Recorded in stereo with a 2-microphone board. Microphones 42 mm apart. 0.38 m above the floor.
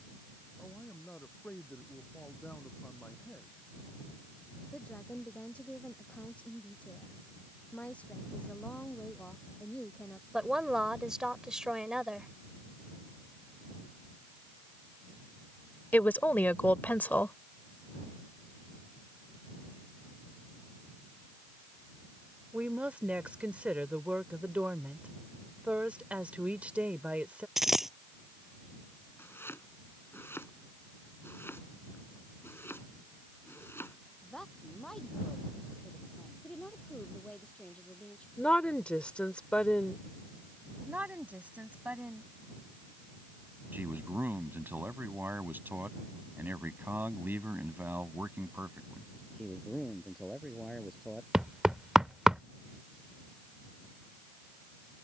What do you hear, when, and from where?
0.6 s a man speaking: 40° left (ahead or behind)
4.7 s a woman speaking: 35° left (ahead or behind)
10.3 s a woman speaking: 15° right (ahead or behind)
15.9 s a woman speaking: 45° left (ahead or behind)
22.5 s a woman speaking: 30° right (ahead or behind)
27.6 s a dropped coin: 10° right (ahead or behind)
29.2 s chopping: 70° left (ahead or behind)
34.2 s a woman speaking: 15° left (ahead or behind)
36.4 s a woman speaking: 25° left (ahead or behind)
38.4 s a woman speaking: 25° left (ahead or behind)
40.9 s a woman speaking: 35° right (ahead or behind)
43.7 s a man speaking: 55° right (ahead or behind)
49.4 s a man speaking: 5° right (ahead or behind)
51.3 s knocking: 15° right (ahead or behind)